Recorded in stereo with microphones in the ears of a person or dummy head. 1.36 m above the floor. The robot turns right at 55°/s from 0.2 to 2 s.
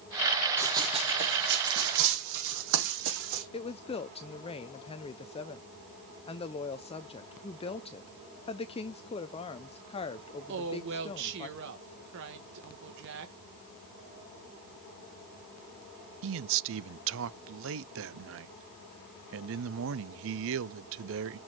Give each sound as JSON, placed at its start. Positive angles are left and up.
{"t": 0.6, "sound": "running footsteps", "side_deg": -10, "distance_m": 2.5}
{"t": 3.5, "sound": "a woman speaking", "side_deg": 30, "distance_m": 0.5}
{"t": 10.5, "sound": "a woman speaking", "side_deg": -65, "distance_m": 1.6}
{"t": 16.2, "sound": "a man speaking", "side_deg": -65, "distance_m": 0.5}